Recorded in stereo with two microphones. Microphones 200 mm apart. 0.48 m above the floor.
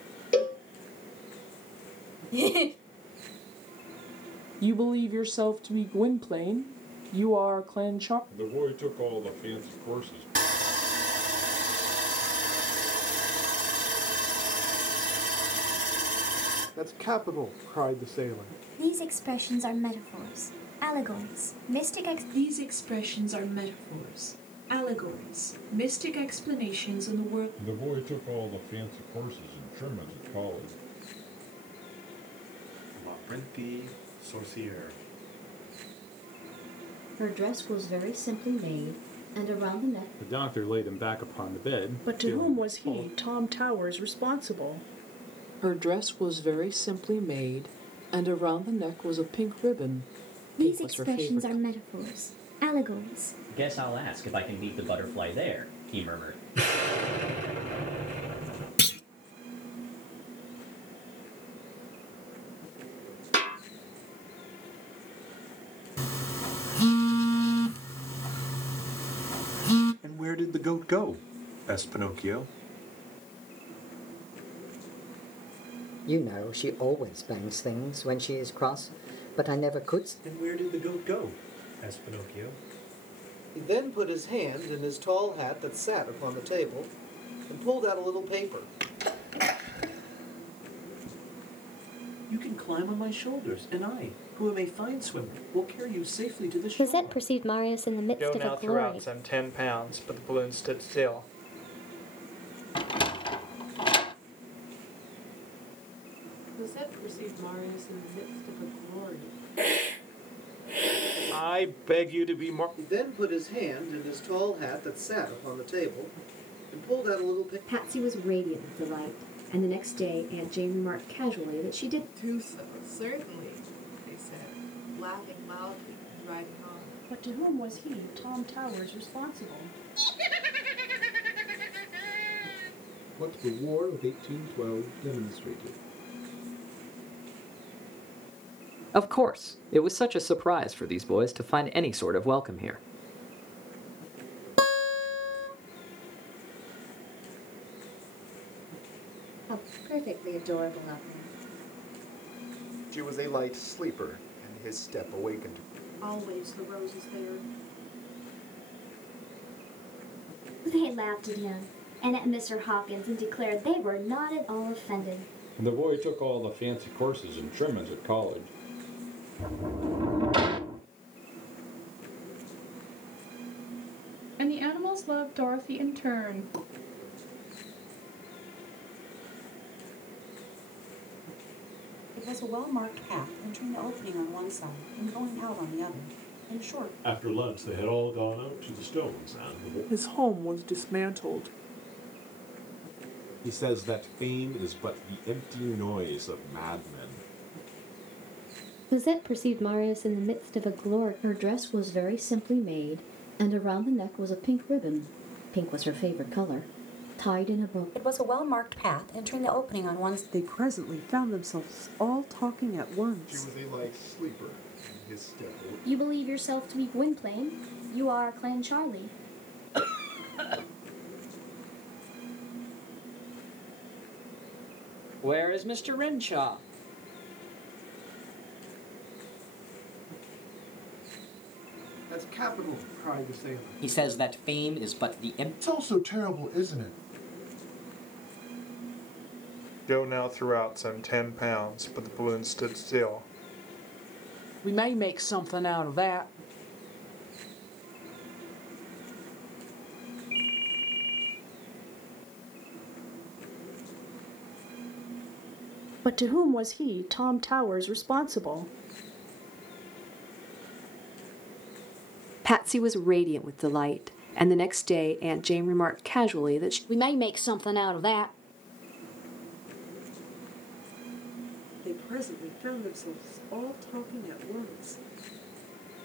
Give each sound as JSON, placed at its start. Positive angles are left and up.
{"t": 0.3, "sound": "a cowbell", "side_deg": -45, "distance_m": 3.0}
{"t": 2.3, "sound": "a giggle", "side_deg": -15, "distance_m": 1.6}
{"t": 4.6, "sound": "a woman speaking", "side_deg": -20, "distance_m": 0.8}
{"t": 8.3, "sound": "a man speaking", "side_deg": -40, "distance_m": 5.5}
{"t": 10.3, "sound": "sawing", "side_deg": -45, "distance_m": 3.0}
{"t": 16.8, "sound": "a man speaking", "side_deg": -20, "distance_m": 1.0}
{"t": 18.8, "sound": "a woman speaking", "side_deg": -15, "distance_m": 2.0}
{"t": 22.3, "sound": "a woman speaking", "side_deg": -50, "distance_m": 6.0}
{"t": 27.6, "sound": "a man speaking", "side_deg": -20, "distance_m": 7.5}
{"t": 33.0, "sound": "a man speaking", "side_deg": -60, "distance_m": 3.0}
{"t": 37.2, "sound": "a woman speaking", "side_deg": -65, "distance_m": 2.0}
{"t": 40.2, "sound": "a man speaking", "side_deg": 20, "distance_m": 1.3}
{"t": 42.1, "sound": "a woman speaking", "side_deg": -65, "distance_m": 1.5}
{"t": 45.6, "sound": "a woman speaking", "side_deg": -25, "distance_m": 1.1}
{"t": 50.6, "sound": "a woman speaking", "side_deg": -45, "distance_m": 0.9}
{"t": 53.5, "sound": "a man speaking", "side_deg": -50, "distance_m": 2.5}
{"t": 56.5, "sound": "an explosion", "side_deg": -40, "distance_m": 7.0}
{"t": 58.8, "sound": "a clunk", "side_deg": 55, "distance_m": 0.7}
{"t": 63.3, "sound": "a snare drum", "side_deg": -40, "distance_m": 6.0}
{"t": 66.0, "sound": "a phone buzzing", "side_deg": 15, "distance_m": 1.0}
{"t": 70.0, "sound": "a man speaking", "side_deg": -20, "distance_m": 1.4}
{"t": 76.1, "sound": "a man speaking", "side_deg": 20, "distance_m": 0.9}
{"t": 80.2, "sound": "a man speaking", "side_deg": -45, "distance_m": 6.0}
{"t": 83.5, "sound": "a man speaking", "side_deg": -30, "distance_m": 2.0}
{"t": 88.8, "sound": "a sneeze", "side_deg": -55, "distance_m": 2.0}
{"t": 92.3, "sound": "a man speaking", "side_deg": -45, "distance_m": 4.0}
{"t": 96.8, "sound": "a woman speaking", "side_deg": 30, "distance_m": 0.7}
{"t": 98.2, "sound": "a man speaking", "side_deg": 5, "distance_m": 1.7}
{"t": 102.8, "sound": "a sliding door", "side_deg": 25, "distance_m": 0.6}
{"t": 106.6, "sound": "a woman speaking", "side_deg": -40, "distance_m": 4.0}
{"t": 109.6, "sound": "a hiss", "side_deg": -40, "distance_m": 5.0}
{"t": 111.3, "sound": "a man speaking", "side_deg": 0, "distance_m": 0.9}
{"t": 112.8, "sound": "a man speaking", "side_deg": -50, "distance_m": 5.0}
{"t": 117.7, "sound": "a woman speaking", "side_deg": -20, "distance_m": 5.0}
{"t": 122.2, "sound": "a woman speaking", "side_deg": -25, "distance_m": 6.5}
{"t": 127.1, "sound": "a woman speaking", "side_deg": -40, "distance_m": 2.5}
{"t": 130.0, "sound": "laughter", "side_deg": -45, "distance_m": 1.8}
{"t": 133.2, "sound": "a man speaking", "side_deg": -25, "distance_m": 5.5}
{"t": 138.9, "sound": "a man speaking", "side_deg": 0, "distance_m": 0.7}
{"t": 144.6, "sound": "a guitar", "side_deg": -85, "distance_m": 3.0}
{"t": 149.5, "sound": "a woman speaking", "side_deg": -45, "distance_m": 4.5}
{"t": 152.9, "sound": "a man speaking", "side_deg": 15, "distance_m": 1.6}
{"t": 156.0, "sound": "a woman speaking", "side_deg": -25, "distance_m": 5.5}
{"t": 160.7, "sound": "a woman speaking", "side_deg": -30, "distance_m": 5.5}
{"t": 165.6, "sound": "a man speaking", "side_deg": -40, "distance_m": 1.4}
{"t": 169.4, "sound": "a sliding door", "side_deg": -25, "distance_m": 1.6}
{"t": 174.4, "sound": "a woman speaking", "side_deg": -50, "distance_m": 3.0}
{"t": 176.5, "sound": "a pop", "side_deg": -70, "distance_m": 3.5}
{"t": 182.2, "sound": "a woman speaking", "side_deg": -35, "distance_m": 3.5}
{"t": 187.0, "sound": "a man speaking", "side_deg": -45, "distance_m": 4.0}
{"t": 189.9, "sound": "a woman speaking", "side_deg": -10, "distance_m": 0.8}
{"t": 193.4, "sound": "a man speaking", "side_deg": -15, "distance_m": 6.0}
{"t": 198.9, "sound": "a woman speaking", "side_deg": -30, "distance_m": 0.9}
{"t": 201.2, "sound": "a woman speaking", "side_deg": -50, "distance_m": 2.0}
{"t": 207.9, "sound": "a woman speaking", "side_deg": 25, "distance_m": 1.4}
{"t": 210.3, "sound": "a woman speaking", "side_deg": -15, "distance_m": 0.7}
{"t": 213.3, "sound": "a man speaking", "side_deg": -40, "distance_m": 5.0}
{"t": 215.8, "sound": "a woman speaking", "side_deg": -60, "distance_m": 3.0}
{"t": 219.7, "sound": "a cough", "side_deg": -20, "distance_m": 2.0}
{"t": 225.2, "sound": "a man speaking", "side_deg": -30, "distance_m": 1.4}
{"t": 232.1, "sound": "a man speaking", "side_deg": -50, "distance_m": 4.5}
{"t": 233.8, "sound": "a man speaking", "side_deg": 25, "distance_m": 1.3}
{"t": 235.6, "sound": "a man speaking", "side_deg": -30, "distance_m": 4.0}
{"t": 239.9, "sound": "a man speaking", "side_deg": 15, "distance_m": 1.2}
{"t": 244.6, "sound": "a woman speaking", "side_deg": 20, "distance_m": 0.8}
{"t": 250.3, "sound": "a ringtone", "side_deg": -15, "distance_m": 1.5}
{"t": 256.1, "sound": "a woman speaking", "side_deg": -20, "distance_m": 1.1}
{"t": 262.4, "sound": "a woman speaking", "side_deg": 0, "distance_m": 0.7}
{"t": 266.9, "sound": "a woman speaking", "side_deg": 25, "distance_m": 0.7}
{"t": 271.8, "sound": "a woman speaking", "side_deg": -35, "distance_m": 7.5}